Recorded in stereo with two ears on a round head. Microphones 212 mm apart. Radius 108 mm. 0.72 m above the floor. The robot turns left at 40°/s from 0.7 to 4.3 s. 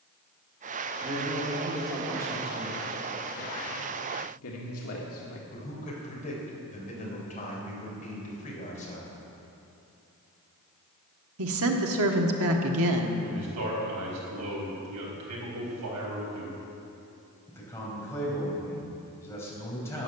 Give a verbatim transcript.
There's no one to tell how someone's gonna fall without getting his legs. Like, who could predict the minimum time we would need to free ourselves? He sent the servants back again. His dark eyes glowed with the untamable fire of humor. The conclave opening. Is that signal to town?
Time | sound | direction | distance
1.0 | a man speaking | 145° right | 1.7 m
5.5 | a man speaking | 30° left (ahead or behind) | 3 m
11.4 | a woman speaking | 65° right (ahead or behind) | 1.4 m
13.2 | a man speaking | 80° right | 4 m
17.5 | a man speaking | 10° left (ahead or behind) | 3.5 m